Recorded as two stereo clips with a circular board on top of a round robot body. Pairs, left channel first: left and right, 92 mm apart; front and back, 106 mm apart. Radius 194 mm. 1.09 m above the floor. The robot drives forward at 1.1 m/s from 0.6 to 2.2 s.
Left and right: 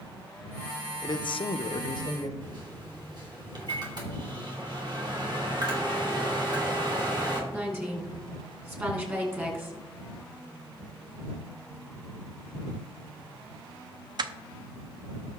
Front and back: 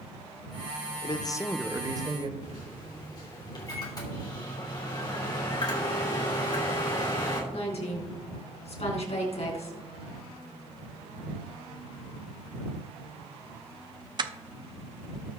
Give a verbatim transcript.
But it's singular, he's thinking. nineteen. Spanish baked eggs.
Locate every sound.
1.0 s a man speaking: 40° left, 0.9 m; by 2.3 s 140° left, 0.8 m
2.4 s a microwave: 50° right, 3 m
7.5 s a woman speaking: 25° right, 3.5 m
14.2 s crushing: 135° right, 0.5 m